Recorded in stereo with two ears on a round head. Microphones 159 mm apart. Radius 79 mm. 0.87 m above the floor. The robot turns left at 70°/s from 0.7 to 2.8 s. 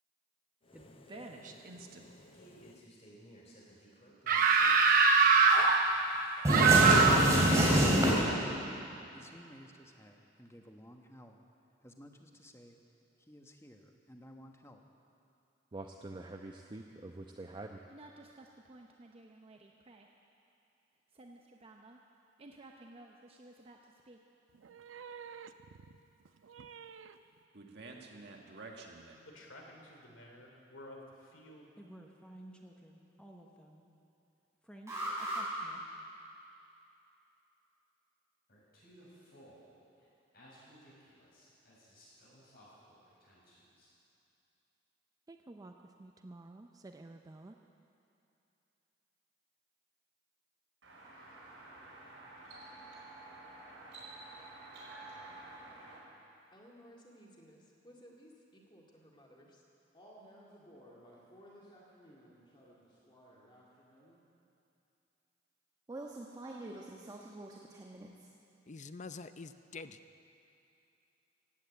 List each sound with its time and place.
0.7 s a woman speaking: 5° right, 1.5 m; by 2.1 s 105° right, 1.5 m
2.2 s a man speaking: 80° left, 3.5 m; by 5.3 s 40° left, 3.5 m
4.3 s a scream: 50° right (ahead or behind), 0.7 m
6.5 s a bird: 15° right (ahead or behind), 3.5 m
9.1 s a man speaking: 15° left (ahead or behind), 1.0 m
15.7 s a man speaking: 25° right (ahead or behind), 0.7 m
17.9 s a woman speaking: 35° right (ahead or behind), 0.8 m
24.5 s a cat meowing: 75° right (ahead or behind), 0.5 m
27.5 s a man speaking: 65° right (ahead or behind), 1.9 m
29.2 s a man speaking: 80° left, 2.5 m
31.8 s a woman speaking: 5° left (ahead or behind), 1.0 m
34.9 s an alarm: 15° right (ahead or behind), 5 m
38.5 s a man speaking: 60° left (ahead or behind), 7 m
45.3 s a woman speaking: 20° right (ahead or behind), 0.5 m
50.8 s a doorbell: 75° right (ahead or behind), 5.5 m
56.5 s a woman speaking: 25° left (ahead or behind), 2 m
59.9 s a man speaking: 30° left (ahead or behind), 2.5 m
65.9 s a woman speaking: 20° right (ahead or behind), 1.0 m
68.7 s a man speaking: 40° left (ahead or behind), 0.5 m